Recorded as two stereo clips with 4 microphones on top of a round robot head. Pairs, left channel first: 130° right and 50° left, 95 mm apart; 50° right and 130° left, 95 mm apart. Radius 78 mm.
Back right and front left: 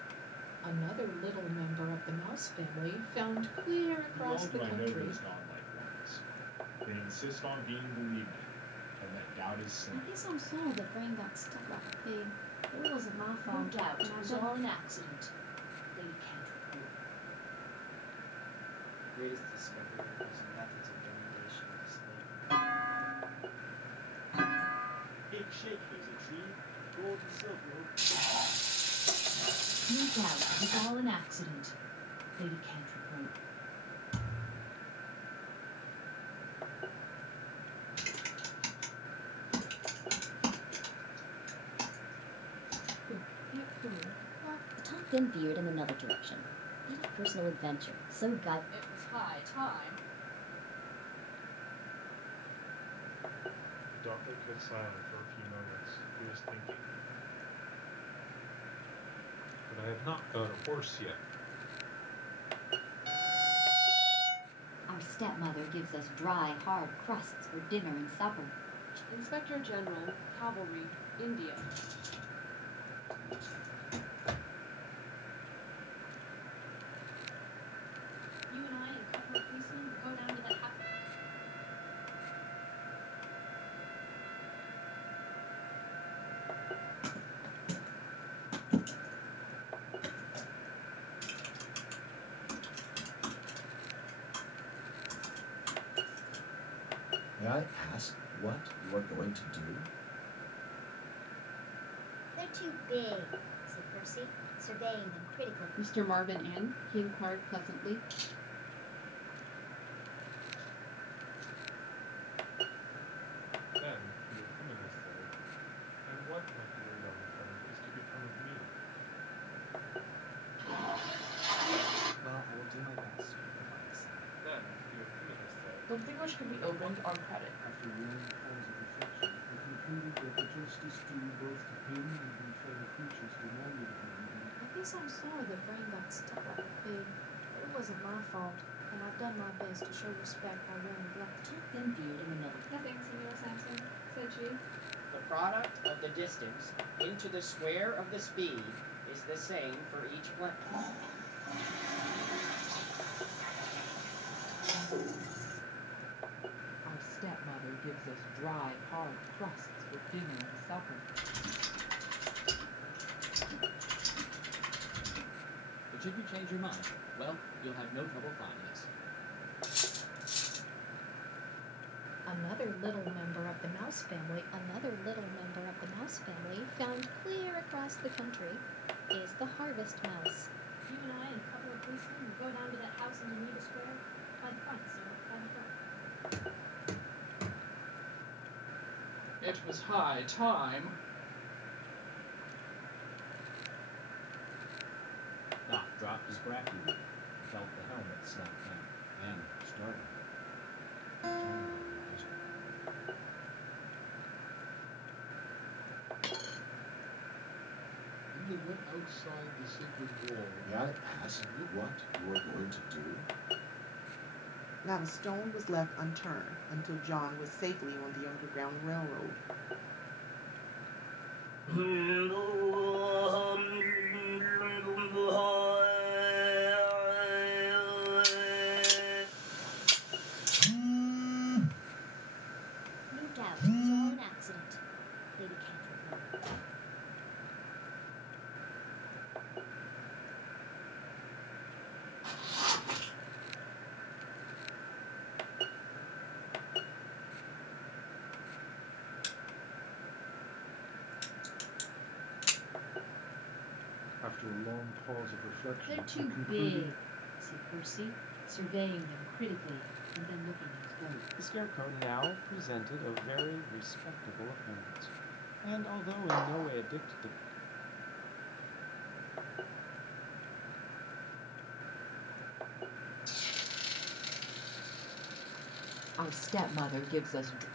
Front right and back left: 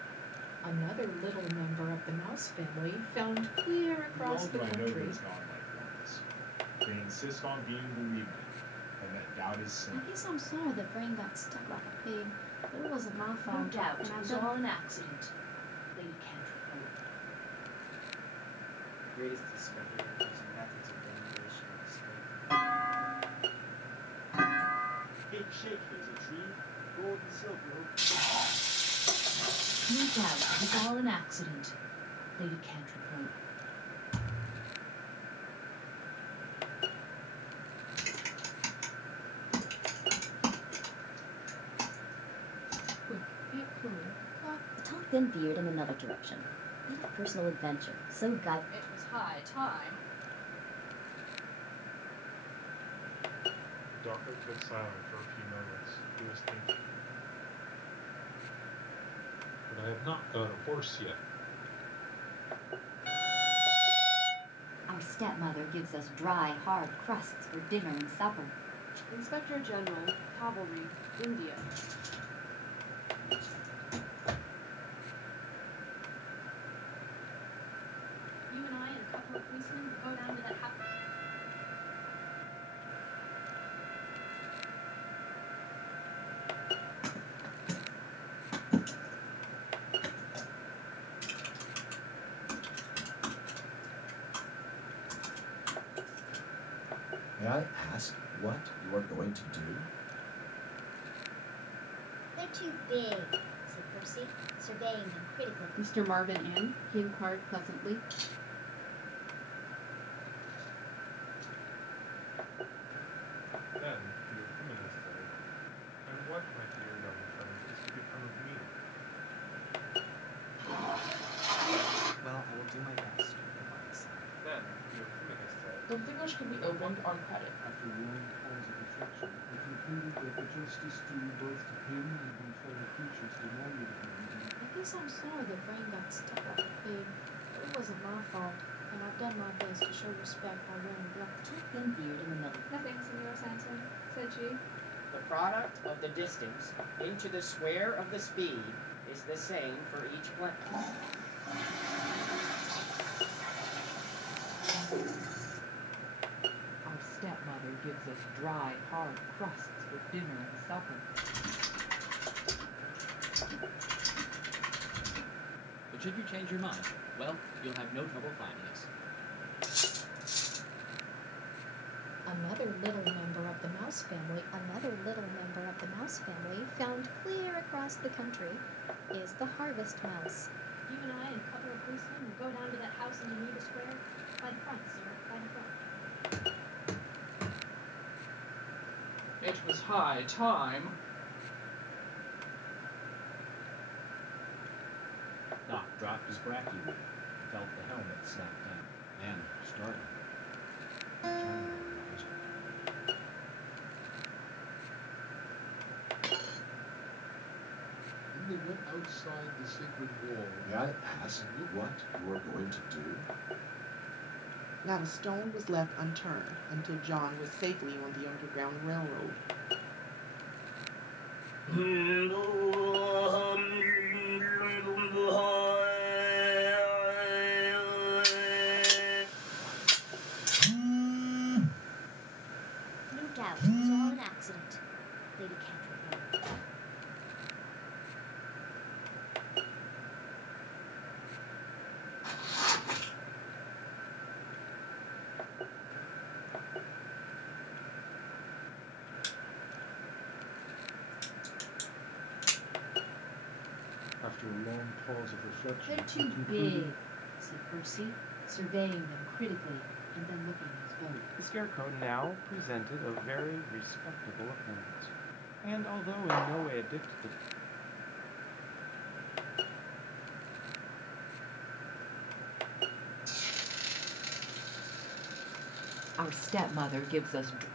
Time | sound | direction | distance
0.6 | a woman speaking | 65° left | 1.5 m
4.1 | a man speaking | 75° left | 1.5 m
9.9 | a woman speaking | 40° left | 2 m
13.4 | a woman speaking | 25° left | 2 m
19.1 | a man speaking | 15° left | 2.5 m
22.5 | a clunk | 35° left | 2.5 m
25.3 | a man speaking | 60° left | 2 m
28.0 | frying | 35° left | 2.5 m
29.9 | a woman speaking | 45° left | 2.5 m
34.1 | a thud | 20° left | 3 m
38.0 | typing on a keyboard | 75° left | 1.1 m
43.1 | a woman speaking | 40° left | 1.6 m
44.8 | a woman speaking | 65° left | 0.7 m
48.7 | a woman speaking | 50° left | 2.5 m
53.9 | a man speaking | 60° left | 1.7 m
59.7 | a man speaking | 75° right | 1.2 m
63.1 | a violin | 20° left | 0.7 m
64.9 | a woman speaking | 165° right | 1.4 m
69.1 | a woman speaking | 105° right | 1.2 m
71.6 | a drawer | 75° left | 1.0 m
78.5 | a woman speaking | 20° left | 3 m
80.8 | a trumpet | 60° left | 0.9 m
87.0 | a thud | 35° left | 1.2 m
91.2 | typing on a keyboard | 55° left | 2.5 m
97.4 | a man speaking | 100° right | 1.5 m
102.4 | a woman speaking | 110° left | 1.0 m
105.8 | a woman speaking | 165° right | 0.7 m
108.1 | a camera shutter | 60° left | 2 m
113.8 | a man speaking | 60° left | 1.8 m
120.6 | a toilet flushing | 80° left | 1.5 m
122.2 | a man speaking | 45° left | 1.1 m
124.4 | a man speaking | 50° left | 2.5 m
125.9 | a woman speaking | 15° right | 1.4 m
127.6 | a man speaking | 35° left | 2.5 m
134.6 | a woman speaking | 95° left | 1.0 m
141.4 | a woman speaking | 55° left | 2.5 m
142.7 | a woman speaking | 25° left | 2.5 m
145.1 | a man speaking | 10° left | 1.4 m
150.6 | a toilet flushing | 50° left | 1.7 m
156.8 | a woman speaking | 165° right | 0.7 m
161.1 | typing on a keyboard | 20° left | 2.5 m
165.9 | a man speaking | 125° right | 0.8 m
169.6 | cutlery clinking | 95° right | 0.7 m
172.3 | a woman speaking | 155° left | 1.0 m
174.5 | a woman speaking | 80° left | 0.6 m
180.9 | a woman speaking | 45° left | 2.5 m
186.3 | knocking | 65° left | 1.2 m
189.4 | a woman speaking | 20° left | 2 m
195.7 | a man speaking | 160° right | 0.9 m
199.2 | a man speaking | 30° left | 1.0 m
201.2 | a guitar | 75° left | 1.5 m
206.2 | a dropped coin | 155° right | 0.6 m
208.3 | a man speaking | 45° left | 1.3 m
210.7 | a man speaking | 55° left | 2.5 m
214.8 | a woman speaking | 170° left | 0.8 m
221.7 | singing | 5° right | 1.4 m
228.2 | scissors | 30° left | 1.8 m
230.6 | a phone buzzing | straight behind | 1.3 m
233.1 | a woman speaking | 45° left | 0.7 m
236.4 | a gunshot | 50° left | 1.8 m
242.2 | a zipper | 10° left | 2 m
249.2 | a crack | 105° right | 1.2 m
254.2 | a man speaking | 20° right | 0.7 m
255.9 | a woman speaking | 70° left | 1.9 m
261.4 | a man speaking | 120° right | 0.6 m
266.3 | a gunshot | 15° left | 0.7 m
273.3 | frying | 165° right | 0.9 m
276.2 | a woman speaking | 155° right | 0.9 m